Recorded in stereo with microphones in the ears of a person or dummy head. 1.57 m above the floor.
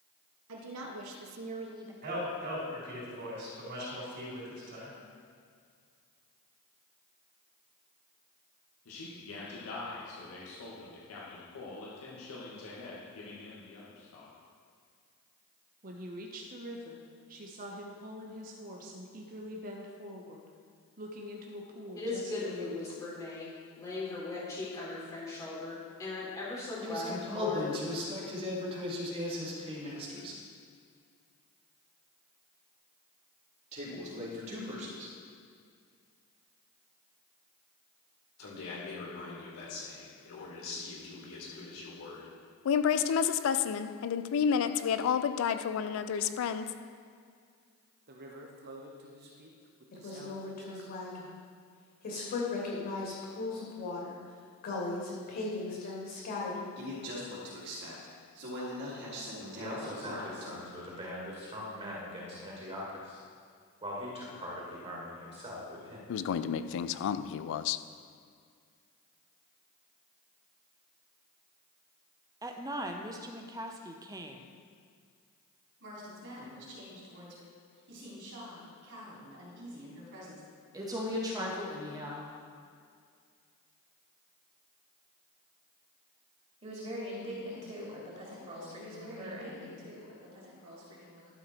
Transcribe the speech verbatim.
I do not wish the scenery even. Help, help, repeated the voice, but much more feebly this time. The sheep began to die, so they sold them to Captain Cole at ten shillings a head, giving him the other stock. When he reached the river, she saw him pull in his horse and eagerly bend forward, looking into a pool. "It is good of you," whispered May, laying her wet cheek on her friend's shoulder, "and I'm ever so glad." He was compelled then to respect his advertisers as his paymasters. The table was laid for two persons. Someday I may remind you of that saying, in order to see if you'll be as good as your word. We embraced him as a specimen, and in three minutes we had all but died for one another as friends. The river flowed to his feet. It was an overturned wagon. His foot recognized pools of water, gullies, and paving stones scattered. He knew just what to expect, so when the nuthatch sent him down, he also sent his sons with a band of strong men against Antiochus, while he took part of the army himself with him. He was going to make things hum, he was. At nine, Mister McCaskey came. Marston's manner was changed towards me. He seemed shy, cowed, and uneasy in her presence. It's only a trifle, anyhow. He was very indignant, too, at the peasant girls for his very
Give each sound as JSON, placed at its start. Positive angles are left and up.
{"t": 0.5, "sound": "a woman speaking", "side_deg": -70, "distance_m": 1.2}
{"t": 2.0, "sound": "a man speaking", "side_deg": -60, "distance_m": 3.5}
{"t": 8.8, "sound": "a man speaking", "side_deg": 80, "distance_m": 1.9}
{"t": 15.8, "sound": "a woman speaking", "side_deg": -40, "distance_m": 1.1}
{"t": 21.9, "sound": "a woman speaking", "side_deg": 30, "distance_m": 4.0}
{"t": 26.8, "sound": "a man speaking", "side_deg": -25, "distance_m": 2.5}
{"t": 33.7, "sound": "a man speaking", "side_deg": -30, "distance_m": 3.5}
{"t": 38.4, "sound": "a man speaking", "side_deg": 80, "distance_m": 4.0}
{"t": 42.6, "sound": "a woman speaking", "side_deg": 70, "distance_m": 0.7}
{"t": 48.1, "sound": "a man speaking", "side_deg": -60, "distance_m": 1.4}
{"t": 49.9, "sound": "a woman speaking", "side_deg": 45, "distance_m": 2.5}
{"t": 56.8, "sound": "a man speaking", "side_deg": -50, "distance_m": 3.5}
{"t": 59.6, "sound": "a man speaking", "side_deg": -40, "distance_m": 2.5}
{"t": 66.1, "sound": "a man speaking", "side_deg": 75, "distance_m": 0.5}
{"t": 72.4, "sound": "a woman speaking", "side_deg": -15, "distance_m": 0.7}
{"t": 75.8, "sound": "a woman speaking", "side_deg": -60, "distance_m": 3.5}
{"t": 80.7, "sound": "a woman speaking", "side_deg": -15, "distance_m": 2.0}
{"t": 86.6, "sound": "a woman speaking", "side_deg": -45, "distance_m": 2.5}
{"t": 88.8, "sound": "a woman speaking", "side_deg": -85, "distance_m": 2.5}